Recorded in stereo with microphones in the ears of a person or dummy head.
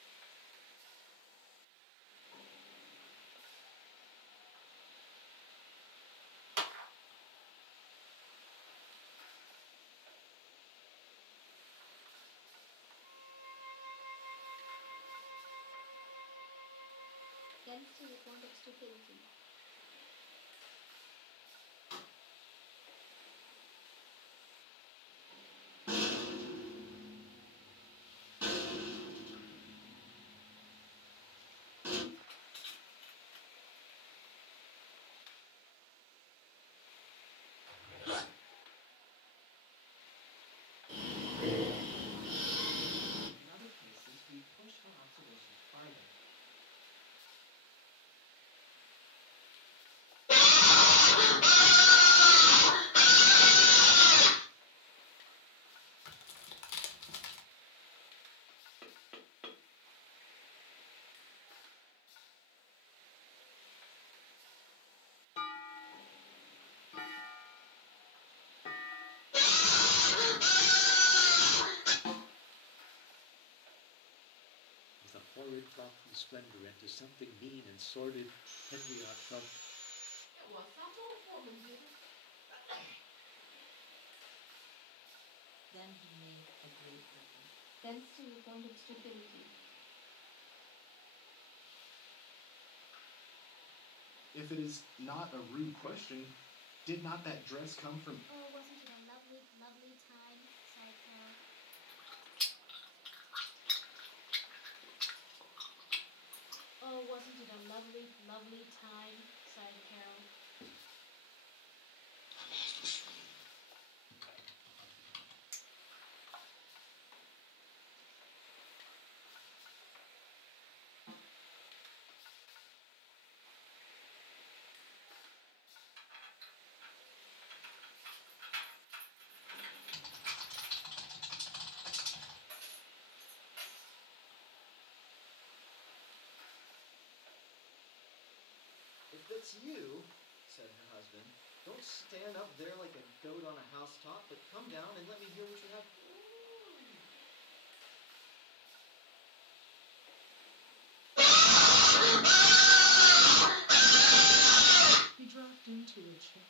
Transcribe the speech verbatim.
Chemistry is not extra healthy. In other cases, we push our observation farther. Horrid Crofton splendor into something mean and sordid, Henriot felt. Then he made a great weapon. Then still he found its stupidity. If it is not a rude question, did not that dress come from... Oh, wasn't it a lovely, lovely time? Sighed Carol. Oh, wasn't it a lovely, lovely time? Sighed Carol. If it's you, said her husband, don't stand up there like a goat on a housetop, but come down and let me hear what you have. He dropped into a chair.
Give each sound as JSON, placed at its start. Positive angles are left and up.
{"t": 6.6, "sound": "a clap", "side_deg": -65, "distance_m": 0.5}
{"t": 13.0, "sound": "a violin", "side_deg": -55, "distance_m": 1.0}
{"t": 17.6, "sound": "a woman speaking", "side_deg": -20, "distance_m": 0.8}
{"t": 21.9, "sound": "a pop", "side_deg": 50, "distance_m": 1.1}
{"t": 25.9, "sound": "a rattle", "side_deg": -5, "distance_m": 0.7}
{"t": 32.1, "sound": "crushing", "side_deg": 25, "distance_m": 0.8}
{"t": 37.7, "sound": "a zipper", "side_deg": -35, "distance_m": 1.0}
{"t": 40.9, "sound": "breathing", "side_deg": -25, "distance_m": 1.1}
{"t": 43.4, "sound": "a man speaking", "side_deg": -55, "distance_m": 0.8}
{"t": 50.3, "sound": "a scream", "side_deg": 30, "distance_m": 0.7}
{"t": 56.0, "sound": "tearing paper", "side_deg": 55, "distance_m": 0.5}
{"t": 58.8, "sound": "knocking", "side_deg": -10, "distance_m": 0.7}
{"t": 65.4, "sound": "a clunk", "side_deg": 35, "distance_m": 0.6}
{"t": 69.3, "sound": "a scream", "side_deg": 35, "distance_m": 0.7}
{"t": 72.0, "sound": "a snare drum", "side_deg": 65, "distance_m": 0.8}
{"t": 75.0, "sound": "a man speaking", "side_deg": 40, "distance_m": 0.6}
{"t": 78.5, "sound": "sawing", "side_deg": -25, "distance_m": 0.9}
{"t": 80.3, "sound": "a woman speaking", "side_deg": -50, "distance_m": 1.3}
{"t": 82.5, "sound": "a sneeze", "side_deg": -30, "distance_m": 1.1}
{"t": 85.7, "sound": "a woman speaking", "side_deg": -80, "distance_m": 0.7}
{"t": 87.8, "sound": "a woman speaking", "side_deg": 5, "distance_m": 1.0}
{"t": 94.3, "sound": "a man speaking", "side_deg": 5, "distance_m": 0.6}
{"t": 98.3, "sound": "a woman speaking", "side_deg": -80, "distance_m": 0.7}
{"t": 101.7, "sound": "chewing", "side_deg": -5, "distance_m": 0.6}
{"t": 106.8, "sound": "a woman speaking", "side_deg": 35, "distance_m": 0.7}
{"t": 110.6, "sound": "writing", "side_deg": 35, "distance_m": 0.9}
{"t": 112.3, "sound": "a sneeze", "side_deg": 30, "distance_m": 0.5}
{"t": 114.1, "sound": "typing on a keyboard", "side_deg": 60, "distance_m": 1.0}
{"t": 115.5, "sound": "a clink", "side_deg": -10, "distance_m": 0.6}
{"t": 121.1, "sound": "a snare drum", "side_deg": -45, "distance_m": 1.5}
{"t": 126.0, "sound": "keys jangling", "side_deg": -60, "distance_m": 0.8}
{"t": 129.9, "sound": "typing on a keyboard", "side_deg": 5, "distance_m": 0.7}
{"t": 132.5, "sound": "keys jangling", "side_deg": -55, "distance_m": 0.9}
{"t": 139.1, "sound": "a man speaking", "side_deg": 40, "distance_m": 0.9}
{"t": 146.0, "sound": "a cat meowing", "side_deg": -40, "distance_m": 1.0}
{"t": 151.2, "sound": "a scream", "side_deg": -60, "distance_m": 1.2}
{"t": 155.2, "sound": "a woman speaking", "side_deg": -80, "distance_m": 0.5}